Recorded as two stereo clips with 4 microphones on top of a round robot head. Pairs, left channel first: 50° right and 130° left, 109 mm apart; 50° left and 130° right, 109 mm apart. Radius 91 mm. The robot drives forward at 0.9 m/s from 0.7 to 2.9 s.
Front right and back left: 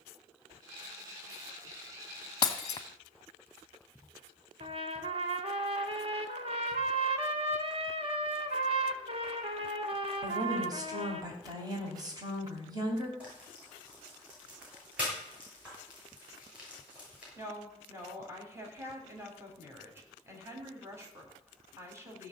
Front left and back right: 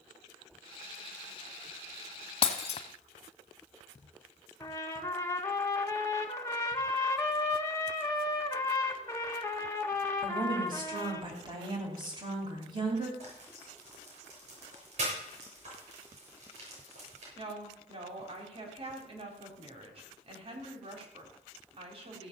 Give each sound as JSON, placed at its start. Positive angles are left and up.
{"t": 2.4, "sound": "breaking glass", "azimuth_deg": 5, "distance_m": 1.1}
{"t": 4.6, "sound": "a trumpet", "azimuth_deg": 110, "distance_m": 1.7}
{"t": 10.2, "sound": "a woman speaking", "azimuth_deg": -175, "distance_m": 3.0}
{"t": 13.2, "sound": "frying", "azimuth_deg": -150, "distance_m": 6.5}
{"t": 17.4, "sound": "a woman speaking", "azimuth_deg": -165, "distance_m": 3.0}